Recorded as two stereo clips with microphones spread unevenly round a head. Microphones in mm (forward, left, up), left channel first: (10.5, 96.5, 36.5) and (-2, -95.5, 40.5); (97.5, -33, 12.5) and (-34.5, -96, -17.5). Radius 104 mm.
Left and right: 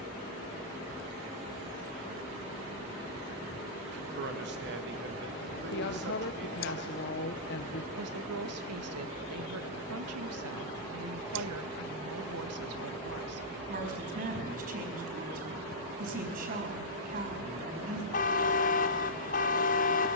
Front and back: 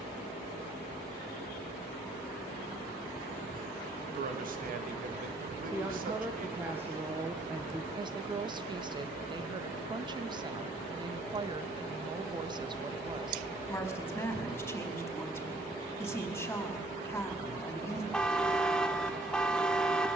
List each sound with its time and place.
4.2 s a man speaking: 130° right, 3 m
5.7 s a woman speaking: 125° left, 1.3 m
7.9 s a woman speaking: 90° right, 1.8 m
13.7 s a woman speaking: 50° right, 4.5 m
18.1 s a buzzer: 90° left, 0.7 m